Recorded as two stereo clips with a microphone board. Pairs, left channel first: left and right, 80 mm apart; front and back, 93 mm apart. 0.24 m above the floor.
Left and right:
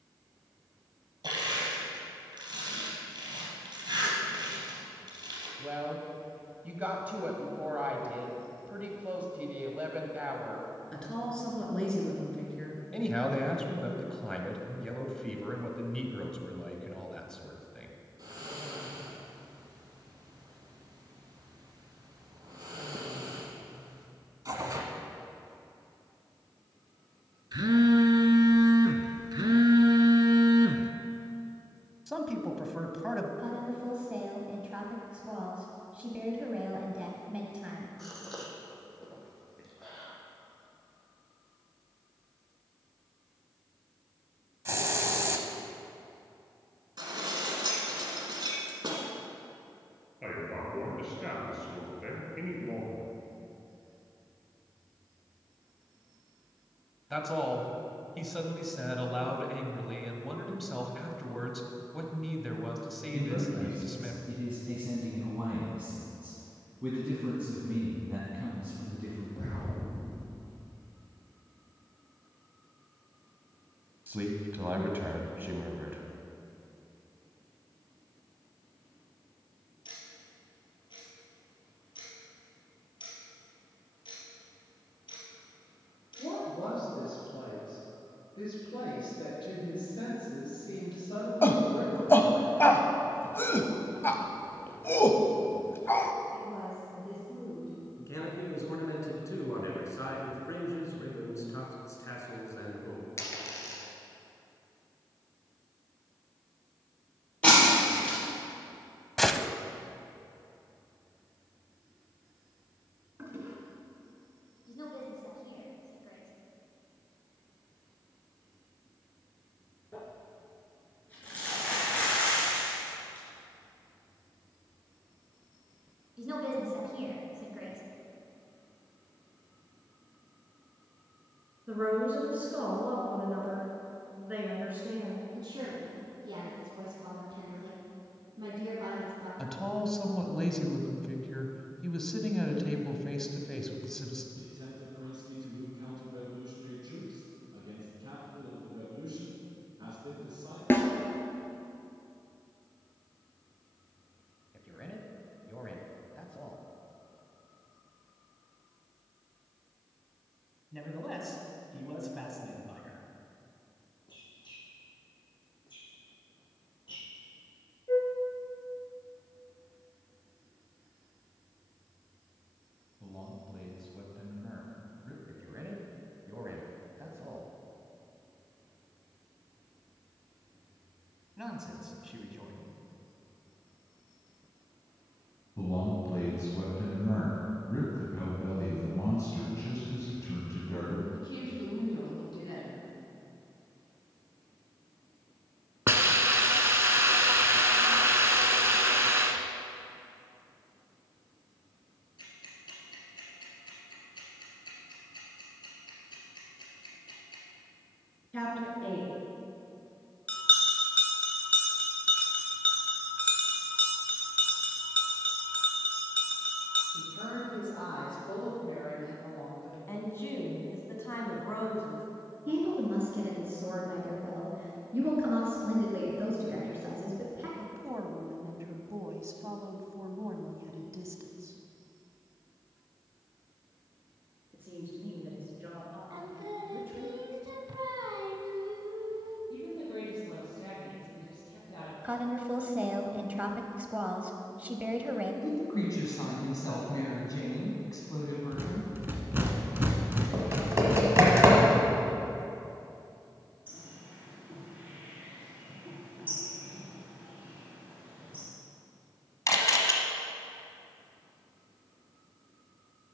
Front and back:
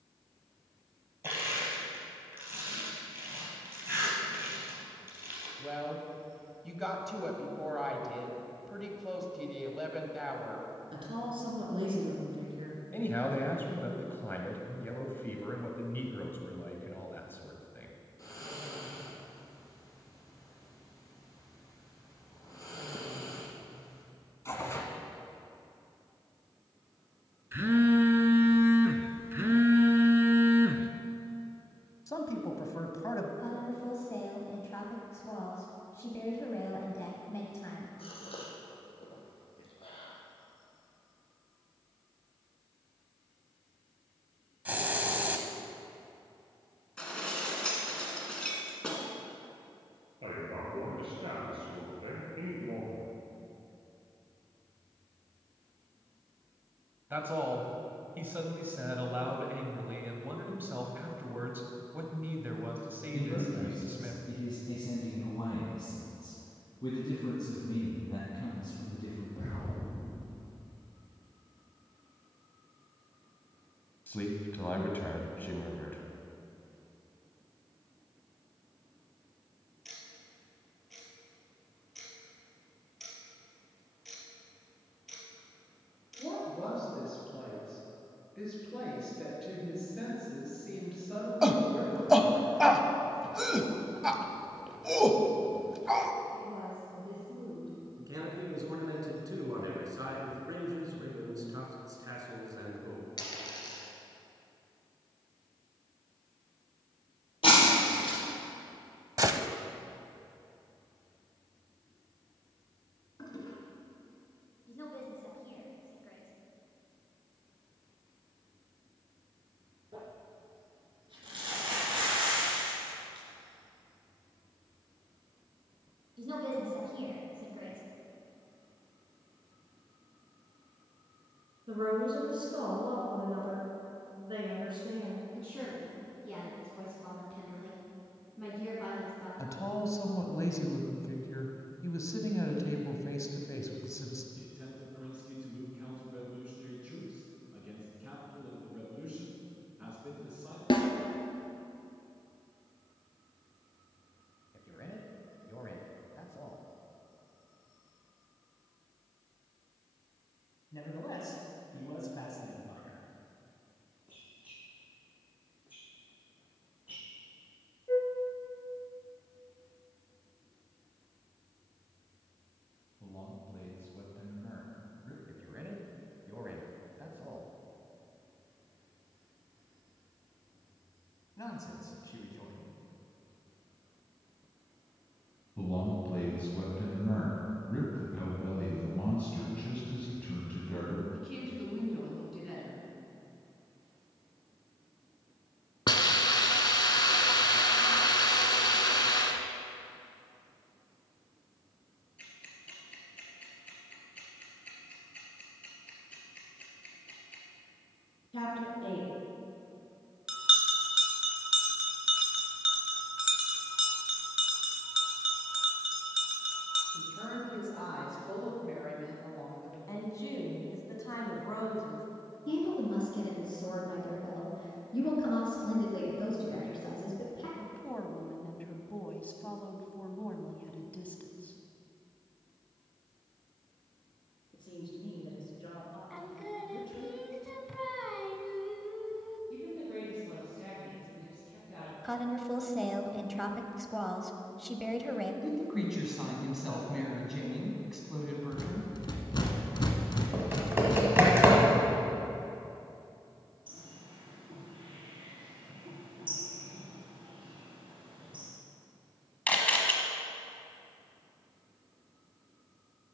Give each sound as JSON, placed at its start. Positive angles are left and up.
{"t": 1.2, "sound": "crushing", "azimuth_deg": -115, "distance_m": 3.5}
{"t": 5.6, "sound": "a woman speaking", "azimuth_deg": -95, "distance_m": 1.3}
{"t": 10.9, "sound": "a woman speaking", "azimuth_deg": 170, "distance_m": 3.0}
{"t": 12.9, "sound": "a man speaking", "azimuth_deg": 20, "distance_m": 1.3}
{"t": 18.2, "sound": "snoring", "azimuth_deg": -55, "distance_m": 3.5}
{"t": 24.4, "sound": "tearing paper", "azimuth_deg": -55, "distance_m": 1.3}
{"t": 27.5, "sound": "a phone buzzing", "azimuth_deg": -115, "distance_m": 0.7}
{"t": 32.1, "sound": "a man speaking", "azimuth_deg": -5, "distance_m": 1.1}
{"t": 33.4, "sound": "a woman speaking", "azimuth_deg": -25, "distance_m": 1.2}
{"t": 38.0, "sound": "a gasp", "azimuth_deg": 5, "distance_m": 2.5}
{"t": 44.6, "sound": "a hiss", "azimuth_deg": -120, "distance_m": 0.9}
{"t": 47.0, "sound": "dishes clattering", "azimuth_deg": -80, "distance_m": 1.9}
{"t": 50.2, "sound": "a man speaking", "azimuth_deg": -175, "distance_m": 3.5}
{"t": 57.1, "sound": "a man speaking", "azimuth_deg": 175, "distance_m": 1.4}
{"t": 63.1, "sound": "a man speaking", "azimuth_deg": -20, "distance_m": 1.9}
{"t": 69.4, "sound": "an explosion", "azimuth_deg": 55, "distance_m": 4.0}
{"t": 74.1, "sound": "a man speaking", "azimuth_deg": -50, "distance_m": 1.5}
{"t": 79.8, "sound": "ticking", "azimuth_deg": 90, "distance_m": 2.5}
{"t": 86.2, "sound": "a woman speaking", "azimuth_deg": 95, "distance_m": 4.5}
{"t": 91.4, "sound": "a shout", "azimuth_deg": 100, "distance_m": 1.0}
{"t": 96.3, "sound": "a woman speaking", "azimuth_deg": 175, "distance_m": 2.5}
{"t": 98.0, "sound": "a man speaking", "azimuth_deg": 135, "distance_m": 2.5}
{"t": 103.2, "sound": "a dropped coin", "azimuth_deg": 40, "distance_m": 2.0}
{"t": 107.4, "sound": "breaking glass", "azimuth_deg": 15, "distance_m": 4.0}
{"t": 109.2, "sound": "a gunshot", "azimuth_deg": 175, "distance_m": 0.5}
{"t": 113.2, "sound": "a toilet flushing", "azimuth_deg": -35, "distance_m": 2.0}
{"t": 114.7, "sound": "a woman speaking", "azimuth_deg": 65, "distance_m": 2.5}
{"t": 119.9, "sound": "crumpling", "azimuth_deg": 160, "distance_m": 4.0}
{"t": 126.2, "sound": "a woman speaking", "azimuth_deg": -170, "distance_m": 2.5}
{"t": 131.7, "sound": "a woman speaking", "azimuth_deg": -160, "distance_m": 3.5}
{"t": 135.3, "sound": "a woman speaking", "azimuth_deg": -80, "distance_m": 2.5}
{"t": 139.4, "sound": "a woman speaking", "azimuth_deg": 10, "distance_m": 1.3}
{"t": 144.3, "sound": "a man speaking", "azimuth_deg": -100, "distance_m": 3.0}
{"t": 150.7, "sound": "a snare drum", "azimuth_deg": 25, "distance_m": 1.2}
{"t": 154.5, "sound": "a man speaking", "azimuth_deg": 25, "distance_m": 1.2}
{"t": 160.7, "sound": "a man speaking", "azimuth_deg": 0, "distance_m": 2.0}
{"t": 164.1, "sound": "a squeak", "azimuth_deg": 105, "distance_m": 2.5}
{"t": 167.9, "sound": "a flute", "azimuth_deg": 50, "distance_m": 1.5}
{"t": 173.0, "sound": "a man speaking", "azimuth_deg": 10, "distance_m": 1.7}
{"t": 175.3, "sound": "a man speaking", "azimuth_deg": -120, "distance_m": 1.4}
{"t": 181.4, "sound": "a man speaking", "azimuth_deg": -10, "distance_m": 1.8}
{"t": 185.6, "sound": "a man speaking", "azimuth_deg": 65, "distance_m": 1.9}
{"t": 191.1, "sound": "a woman speaking", "azimuth_deg": 95, "distance_m": 3.0}
{"t": 195.9, "sound": "a hiss", "azimuth_deg": -35, "distance_m": 0.8}
{"t": 202.2, "sound": "ticking", "azimuth_deg": 75, "distance_m": 2.5}
{"t": 208.3, "sound": "a woman speaking", "azimuth_deg": 15, "distance_m": 3.0}
{"t": 210.3, "sound": "a bell", "azimuth_deg": 115, "distance_m": 1.4}
{"t": 216.9, "sound": "a woman speaking", "azimuth_deg": 95, "distance_m": 4.0}
{"t": 219.9, "sound": "a woman speaking", "azimuth_deg": 40, "distance_m": 2.0}
{"t": 222.5, "sound": "a woman speaking", "azimuth_deg": -30, "distance_m": 3.5}
{"t": 227.6, "sound": "a woman speaking", "azimuth_deg": -65, "distance_m": 1.2}
{"t": 234.5, "sound": "a woman speaking", "azimuth_deg": -25, "distance_m": 3.5}
{"t": 236.1, "sound": "singing", "azimuth_deg": -85, "distance_m": 0.8}
{"t": 239.5, "sound": "a woman speaking", "azimuth_deg": 105, "distance_m": 3.5}
{"t": 242.0, "sound": "a woman speaking", "azimuth_deg": -90, "distance_m": 1.0}
{"t": 245.4, "sound": "a woman speaking", "azimuth_deg": 95, "distance_m": 1.7}
{"t": 248.5, "sound": "a rattle", "azimuth_deg": -30, "distance_m": 1.1}
{"t": 250.3, "sound": "typing on a keyboard", "azimuth_deg": -125, "distance_m": 1.7}
{"t": 253.7, "sound": "a bird", "azimuth_deg": -160, "distance_m": 4.0}
{"t": 259.5, "sound": "a camera shutter", "azimuth_deg": 70, "distance_m": 1.2}